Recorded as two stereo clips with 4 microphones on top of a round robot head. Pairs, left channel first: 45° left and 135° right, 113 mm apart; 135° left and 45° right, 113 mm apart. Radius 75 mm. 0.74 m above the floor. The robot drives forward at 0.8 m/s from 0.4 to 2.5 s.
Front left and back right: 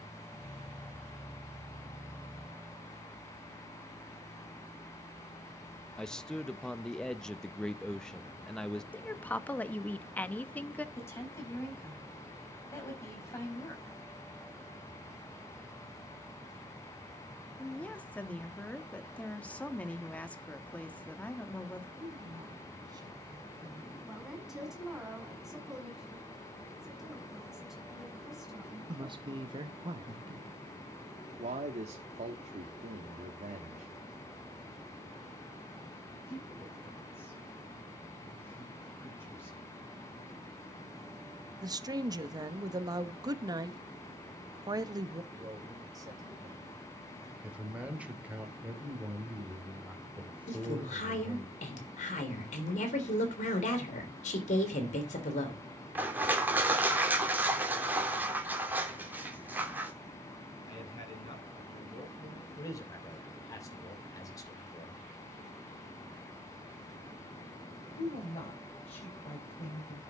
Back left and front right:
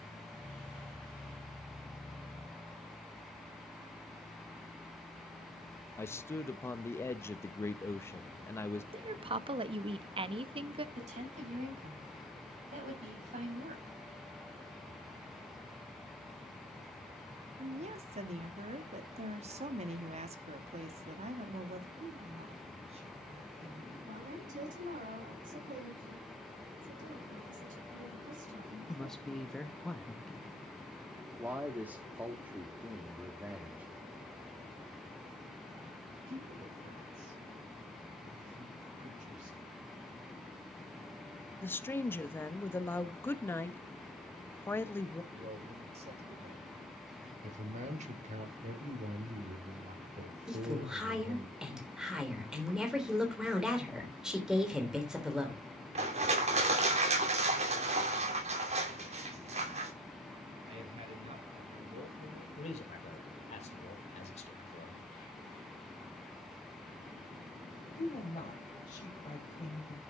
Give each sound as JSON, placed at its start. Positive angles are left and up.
{"t": 6.0, "sound": "a man speaking", "azimuth_deg": 120, "distance_m": 0.7}
{"t": 8.9, "sound": "a woman speaking", "azimuth_deg": -25, "distance_m": 0.8}
{"t": 10.9, "sound": "a woman speaking", "azimuth_deg": -20, "distance_m": 5.5}
{"t": 17.6, "sound": "a woman speaking", "azimuth_deg": -30, "distance_m": 1.4}
{"t": 22.0, "sound": "a woman speaking", "azimuth_deg": -80, "distance_m": 5.0}
{"t": 24.1, "sound": "a woman speaking", "azimuth_deg": -50, "distance_m": 6.0}
{"t": 28.9, "sound": "a man speaking", "azimuth_deg": -140, "distance_m": 1.0}
{"t": 31.4, "sound": "a man speaking", "azimuth_deg": -120, "distance_m": 1.4}
{"t": 36.2, "sound": "a woman speaking", "azimuth_deg": -20, "distance_m": 6.0}
{"t": 41.6, "sound": "a woman speaking", "azimuth_deg": -165, "distance_m": 1.1}
{"t": 45.3, "sound": "a man speaking", "azimuth_deg": -75, "distance_m": 4.0}
{"t": 47.4, "sound": "a man speaking", "azimuth_deg": -55, "distance_m": 3.0}
{"t": 50.5, "sound": "a woman speaking", "azimuth_deg": 40, "distance_m": 3.5}
{"t": 56.0, "sound": "crushing", "azimuth_deg": -60, "distance_m": 3.0}
{"t": 60.6, "sound": "a man speaking", "azimuth_deg": -5, "distance_m": 7.0}
{"t": 62.6, "sound": "a man speaking", "azimuth_deg": 105, "distance_m": 3.0}
{"t": 68.0, "sound": "a woman speaking", "azimuth_deg": 85, "distance_m": 3.0}